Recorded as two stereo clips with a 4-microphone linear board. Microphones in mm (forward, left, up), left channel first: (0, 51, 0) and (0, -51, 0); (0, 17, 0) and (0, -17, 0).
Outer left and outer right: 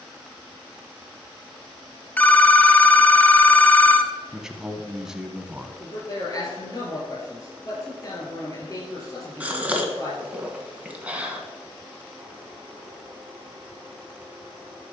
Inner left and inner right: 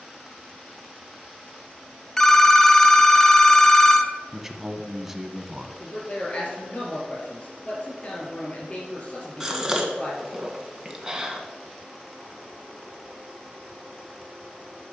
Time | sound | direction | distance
2.2 | a phone ringing | 15° left (ahead or behind) | 0.7 m
4.3 | a man speaking | 5° right (ahead or behind) | 1.1 m
5.8 | a man speaking | 35° left (ahead or behind) | 3 m
9.4 | a gasp | 15° right (ahead or behind) | 1.6 m